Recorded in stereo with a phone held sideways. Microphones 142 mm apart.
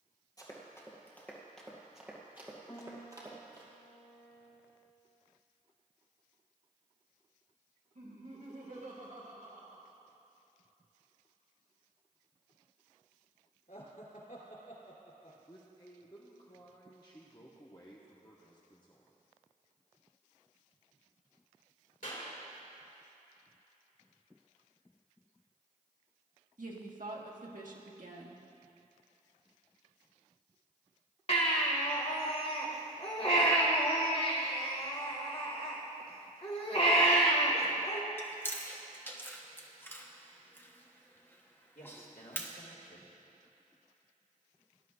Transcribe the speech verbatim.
With a little cry, she broke away from her husband's arm. Yet he thought of the bishop again. Yes, now it's connected.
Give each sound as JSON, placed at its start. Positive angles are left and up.
{"t": 0.4, "sound": "running footsteps", "side_deg": 25, "distance_m": 2.0}
{"t": 2.7, "sound": "a piano", "side_deg": 30, "distance_m": 1.0}
{"t": 8.0, "sound": "laughter", "side_deg": -60, "distance_m": 1.8}
{"t": 13.7, "sound": "laughter", "side_deg": 65, "distance_m": 3.0}
{"t": 15.5, "sound": "a man speaking", "side_deg": 30, "distance_m": 0.9}
{"t": 22.0, "sound": "a clap", "side_deg": 80, "distance_m": 3.5}
{"t": 26.6, "sound": "a woman speaking", "side_deg": -70, "distance_m": 1.6}
{"t": 31.3, "sound": "a baby crying", "side_deg": 45, "distance_m": 1.6}
{"t": 38.2, "sound": "chewing", "side_deg": 15, "distance_m": 1.0}
{"t": 41.8, "sound": "a man speaking", "side_deg": 80, "distance_m": 2.0}